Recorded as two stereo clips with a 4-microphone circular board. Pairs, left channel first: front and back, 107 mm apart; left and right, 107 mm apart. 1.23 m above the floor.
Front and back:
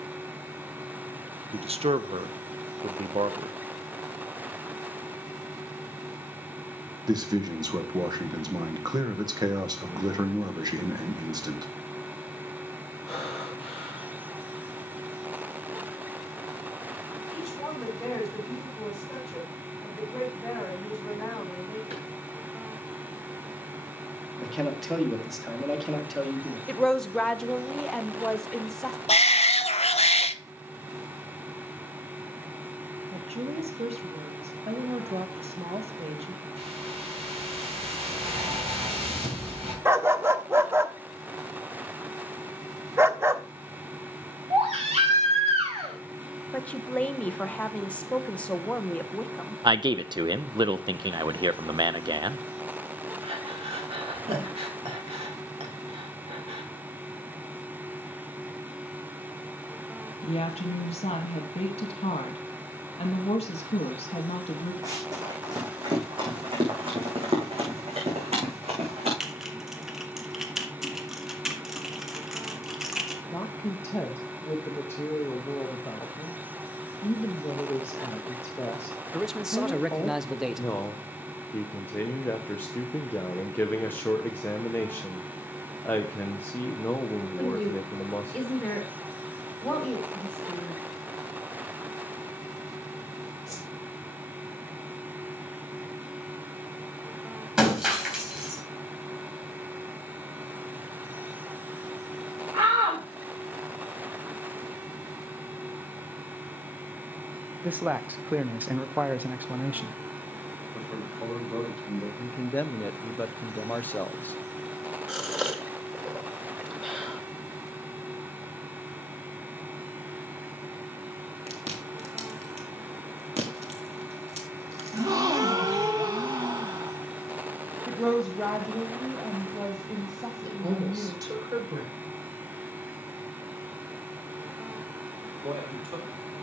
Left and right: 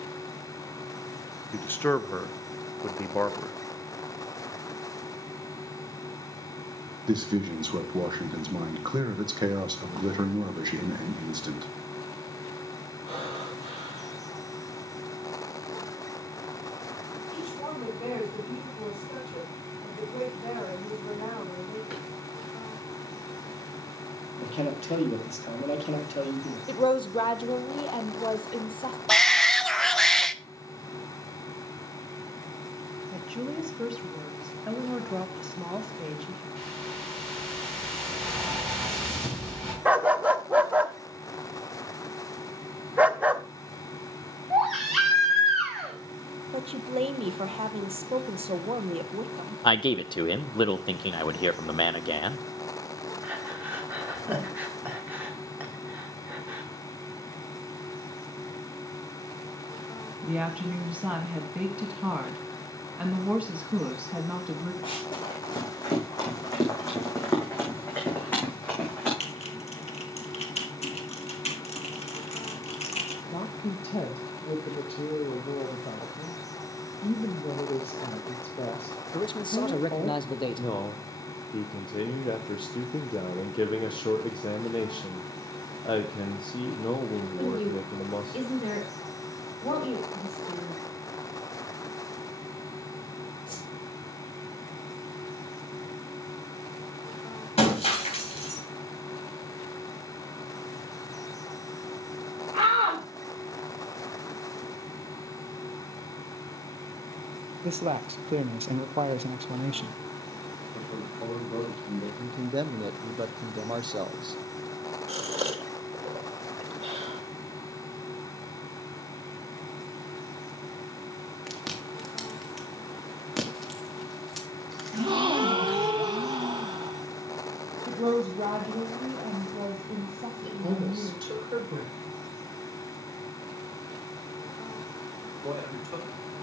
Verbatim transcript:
To disturb her would be barbaric. This vision swept Washington's mind clear of its chaos of glittering rubbish in an instant. He strongly bears the beautiful stature of the great baron whose renown I I cannot tell you at this time, and I cannot tell you who. It rose gradually and was incessant. At Julia's first words, Eleanor dropped the small spade she But you blame me for having spoken so warmly of Wickham. I gave it to him, little thinking I would hear from the man again. The afternoon sun had baked it hard, and the horse's hooves had not a grip. Not content with the material world about him, even when it is at its best. Richmond sought a recognizable date. No, he continued after stooping down and giving a short examination. I can see no wound when worth you, making a muss. Isn't there... Won't you whisper? Ah! This lacks clearness and requires an explanation. But for the color vote, in condemning it, we but condemn ourselves. It rose gradually and was incessantly almost renewed. Took her breath. What you took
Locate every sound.
1.5 s a man speaking: 160° left, 0.7 m
7.1 s a man speaking: 135° right, 1.2 m
13.1 s breathing: 90° left, 4.5 m
17.3 s a woman speaking: 90° left, 4.5 m
21.9 s a drawer: 170° right, 6.5 m
24.4 s a man speaking: 90° left, 2 m
26.7 s a woman speaking: 85° left, 0.9 m
29.1 s a shout: 5° left, 0.7 m
33.1 s a woman speaking: 170° right, 1.3 m
36.6 s a whoosh: 175° left, 4.5 m
39.9 s a dog barking: 150° right, 0.6 m
44.5 s a baby crying: 175° right, 4 m
46.5 s a woman speaking: 75° right, 0.8 m
49.6 s a man speaking: 135° left, 0.6 m
53.2 s breathing: 160° right, 1.7 m
60.2 s a woman speaking: 10° right, 2 m
64.8 s running footsteps: 125° left, 4.5 m; by 69.1 s 175° left, 5.5 m
69.2 s typing on a keyboard: 95° left, 1.4 m
73.2 s a woman speaking: 65° left, 1.0 m
79.1 s a man speaking: 95° left, 0.7 m
80.6 s a man speaking: 65° left, 0.8 m
87.4 s a woman speaking: 80° left, 4 m
93.5 s a whoosh: 55° left, 4 m
97.6 s breaking glass: 95° left, 3.5 m
102.5 s a shout: 140° right, 4.5 m
107.6 s a man speaking: 105° right, 0.6 m
110.7 s a man speaking: 100° left, 5 m
112.2 s a man speaking: 70° right, 0.5 m
115.1 s a gasp: 100° right, 1.7 m
121.5 s chewing: straight behind, 1.6 m
124.9 s a gasp: 130° right, 0.7 m
127.9 s a woman speaking: 105° right, 2 m
130.4 s a woman speaking: 130° right, 5.5 m
135.4 s a man speaking: 150° right, 5 m